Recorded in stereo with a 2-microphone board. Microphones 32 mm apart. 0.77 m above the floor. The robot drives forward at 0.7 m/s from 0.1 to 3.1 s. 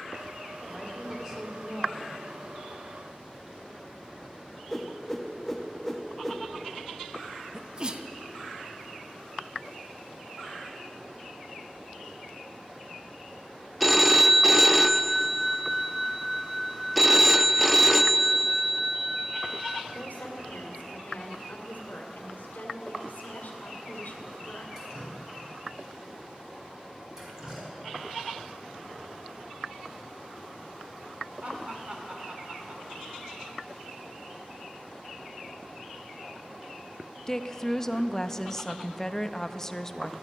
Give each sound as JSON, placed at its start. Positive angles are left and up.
{"t": 0.7, "sound": "a woman speaking", "side_deg": -10, "distance_m": 3.0}
{"t": 4.7, "sound": "a whoosh", "side_deg": 10, "distance_m": 1.0}
{"t": 7.5, "sound": "a sneeze", "side_deg": -25, "distance_m": 0.7}
{"t": 13.8, "sound": "a phone ringing", "side_deg": 0, "distance_m": 0.5}
{"t": 19.9, "sound": "a woman speaking", "side_deg": 65, "distance_m": 1.8}
{"t": 24.8, "sound": "dripping", "side_deg": -20, "distance_m": 4.0}
{"t": 31.4, "sound": "laughter", "side_deg": -35, "distance_m": 2.5}
{"t": 37.3, "sound": "a woman speaking", "side_deg": 15, "distance_m": 0.6}